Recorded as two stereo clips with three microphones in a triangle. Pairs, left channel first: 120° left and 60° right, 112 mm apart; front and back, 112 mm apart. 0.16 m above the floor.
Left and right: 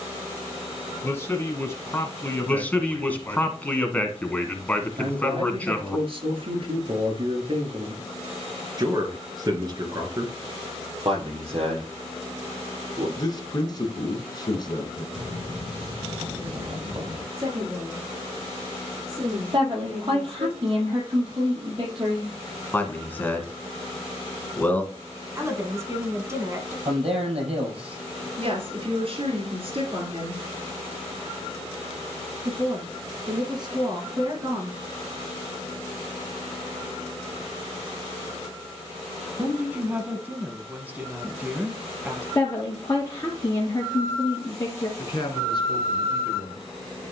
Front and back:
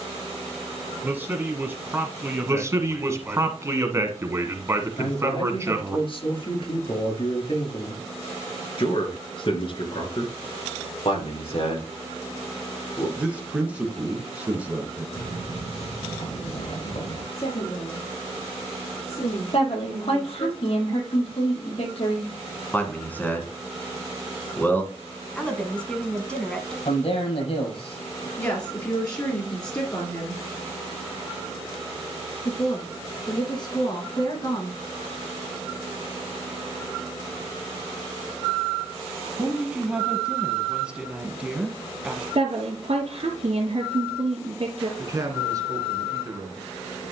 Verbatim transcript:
The city was promptly evacuated, the city was promptly evacuated by the Confederate general. So few people as you were thinking. Sure, said Mister Crocker. But he said, well, this principle, since uh, seemed Beverly quite happy in her complete victory. Finally he said, well, Alabin is giving a dinner at... From there in the hills. Yes, if you are sure you can stick on him. The boy, the little squaw, where gone? Whom did you have at dinner Wednesday night, dear? Asked Beverly, quite happy in her complete victory. The cabin is open either way.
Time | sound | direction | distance
1.0 | a man speaking | 135° left | 1.1 m
2.5 | a man speaking | 175° left | 1.4 m
5.0 | a man speaking | 30° right | 3 m
8.8 | a man speaking | 20° right | 2.5 m
11.1 | a man speaking | 30° right | 4 m
13.2 | a man speaking | 110° left | 2 m
15.2 | footsteps | 30° right | 6 m
17.4 | a woman speaking | 15° right | 5.5 m
19.5 | a woman speaking | 20° right | 5 m
22.7 | a man speaking | 60° left | 1.7 m
25.4 | a woman speaking | 65° right | 1.4 m
26.9 | a man speaking | 30° right | 6 m
28.4 | a woman speaking | 45° right | 2.5 m
32.5 | a woman speaking | 30° right | 2 m
39.4 | a woman speaking | 110° right | 1.1 m
42.4 | a woman speaking | 175° left | 2.5 m
45.0 | a man speaking | 135° left | 2.5 m